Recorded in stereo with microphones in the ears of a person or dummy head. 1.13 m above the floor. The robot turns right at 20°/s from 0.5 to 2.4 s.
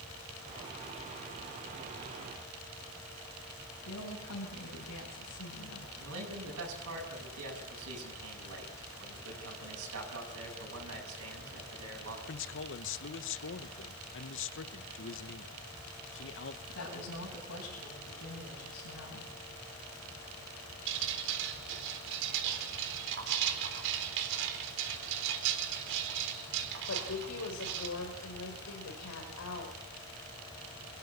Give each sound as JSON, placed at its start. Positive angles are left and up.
{"t": 3.9, "sound": "a woman speaking", "side_deg": 90, "distance_m": 7.0}
{"t": 6.0, "sound": "a man speaking", "side_deg": -75, "distance_m": 7.5}
{"t": 12.3, "sound": "a man speaking", "side_deg": 60, "distance_m": 1.2}
{"t": 16.7, "sound": "a woman speaking", "side_deg": 85, "distance_m": 8.0}
{"t": 20.9, "sound": "dripping", "side_deg": -70, "distance_m": 3.5}
{"t": 26.9, "sound": "a woman speaking", "side_deg": 85, "distance_m": 3.5}